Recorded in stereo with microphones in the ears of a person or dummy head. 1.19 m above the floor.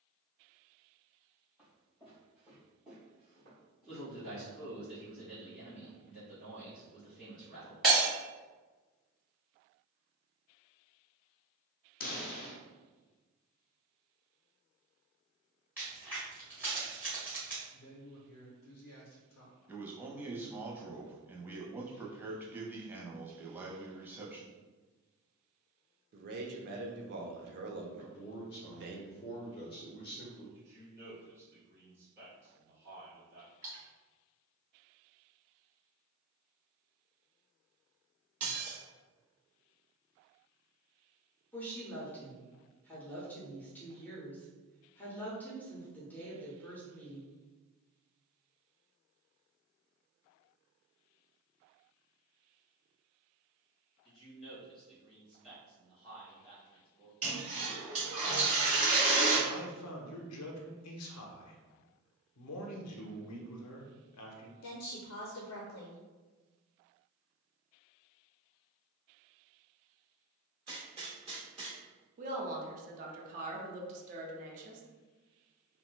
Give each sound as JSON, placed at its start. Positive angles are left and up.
{"t": 1.6, "sound": "footsteps", "side_deg": -5, "distance_m": 1.8}
{"t": 3.9, "sound": "a man speaking", "side_deg": 5, "distance_m": 1.4}
{"t": 7.8, "sound": "breaking glass", "side_deg": 0, "distance_m": 1.6}
{"t": 12.0, "sound": "a pop", "side_deg": 45, "distance_m": 0.5}
{"t": 15.8, "sound": "a crack", "side_deg": -10, "distance_m": 0.8}
{"t": 17.7, "sound": "a man speaking", "side_deg": 75, "distance_m": 0.5}
{"t": 19.7, "sound": "a man speaking", "side_deg": -10, "distance_m": 0.5}
{"t": 26.1, "sound": "a man speaking", "side_deg": -55, "distance_m": 0.6}
{"t": 28.0, "sound": "a man speaking", "side_deg": 30, "distance_m": 0.6}
{"t": 30.5, "sound": "a man speaking", "side_deg": -10, "distance_m": 1.3}
{"t": 33.6, "sound": "a splash", "side_deg": -20, "distance_m": 1.3}
{"t": 38.4, "sound": "dishes clattering", "side_deg": -40, "distance_m": 1.0}
{"t": 41.5, "sound": "a woman speaking", "side_deg": 10, "distance_m": 0.7}
{"t": 54.0, "sound": "a man speaking", "side_deg": 5, "distance_m": 1.3}
{"t": 57.2, "sound": "a toilet flushing", "side_deg": -40, "distance_m": 1.6}
{"t": 59.5, "sound": "a man speaking", "side_deg": 85, "distance_m": 0.5}
{"t": 64.6, "sound": "a woman speaking", "side_deg": 80, "distance_m": 0.6}
{"t": 70.7, "sound": "a gunshot", "side_deg": -25, "distance_m": 0.6}
{"t": 72.2, "sound": "a woman speaking", "side_deg": -40, "distance_m": 0.7}